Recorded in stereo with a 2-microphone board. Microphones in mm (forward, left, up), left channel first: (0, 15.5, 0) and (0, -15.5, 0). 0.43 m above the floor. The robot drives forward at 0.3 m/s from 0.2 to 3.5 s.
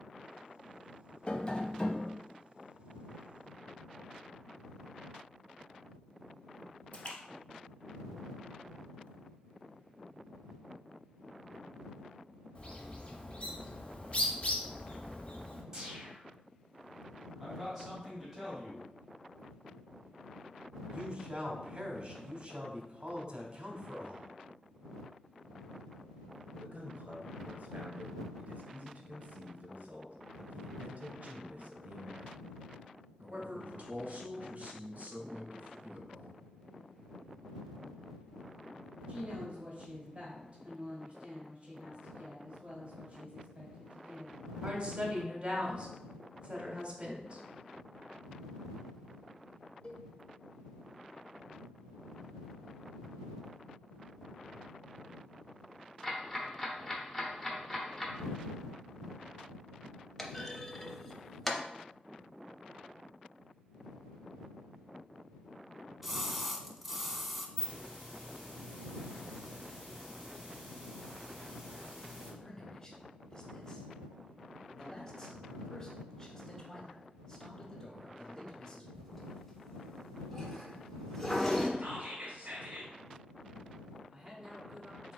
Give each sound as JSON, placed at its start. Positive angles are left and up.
{"t": 1.3, "sound": "tapping", "side_deg": 40, "distance_m": 0.6}
{"t": 6.9, "sound": "a splash", "side_deg": 50, "distance_m": 0.9}
{"t": 12.6, "sound": "a bird", "side_deg": 50, "distance_m": 1.0}
{"t": 15.7, "sound": "a whoosh", "side_deg": -15, "distance_m": 1.7}
{"t": 17.4, "sound": "a man speaking", "side_deg": 0, "distance_m": 2.0}
{"t": 20.9, "sound": "a man speaking", "side_deg": -35, "distance_m": 1.0}
{"t": 26.6, "sound": "a man speaking", "side_deg": -55, "distance_m": 1.4}
{"t": 33.2, "sound": "a man speaking", "side_deg": -55, "distance_m": 1.7}
{"t": 39.1, "sound": "a woman speaking", "side_deg": -40, "distance_m": 1.2}
{"t": 44.6, "sound": "a woman speaking", "side_deg": -35, "distance_m": 1.3}
{"t": 49.8, "sound": "a cowbell", "side_deg": 35, "distance_m": 0.7}
{"t": 56.0, "sound": "ticking", "side_deg": 10, "distance_m": 0.8}
{"t": 60.2, "sound": "a clunk", "side_deg": 10, "distance_m": 0.5}
{"t": 66.0, "sound": "a splash", "side_deg": 0, "distance_m": 0.7}
{"t": 67.6, "sound": "a hiss", "side_deg": 10, "distance_m": 1.7}
{"t": 72.4, "sound": "a man speaking", "side_deg": 25, "distance_m": 1.3}
{"t": 78.9, "sound": "a toilet flushing", "side_deg": 10, "distance_m": 1.1}
{"t": 81.8, "sound": "whispering", "side_deg": -50, "distance_m": 2.0}
{"t": 84.1, "sound": "a man speaking", "side_deg": -20, "distance_m": 1.1}